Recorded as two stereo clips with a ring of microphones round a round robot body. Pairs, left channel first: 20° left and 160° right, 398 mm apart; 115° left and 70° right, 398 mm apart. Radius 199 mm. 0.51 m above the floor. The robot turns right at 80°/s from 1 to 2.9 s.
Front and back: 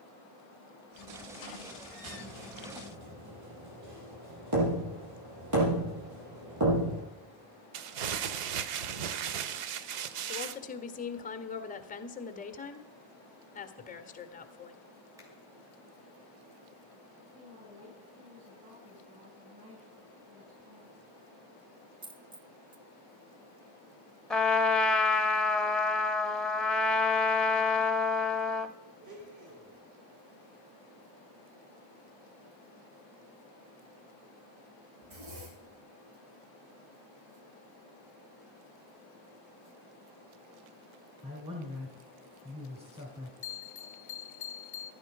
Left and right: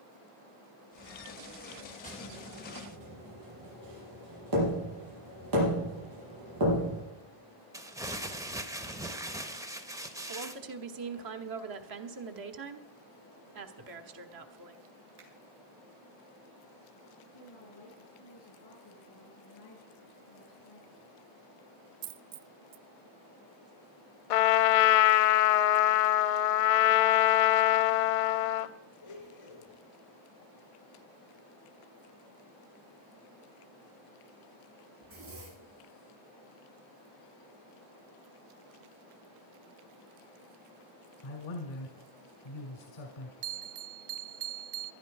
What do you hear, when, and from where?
2.0 s tapping: straight behind, 6.5 m; by 7.0 s 110° right, 6.5 m
7.7 s crumpling: 150° right, 0.9 m
10.3 s a woman speaking: 45° right, 1.4 m
15.2 s a finger snap: 75° right, 3.5 m
17.3 s a woman speaking: 145° left, 8.5 m
22.0 s a dropped coin: 80° right, 0.6 m
24.3 s a trumpet: 110° left, 0.7 m
29.0 s a blender: 160° left, 4 m
35.0 s a zipper: 130° right, 6 m
41.2 s a man speaking: 130° left, 2 m
43.4 s a bell: 50° right, 0.6 m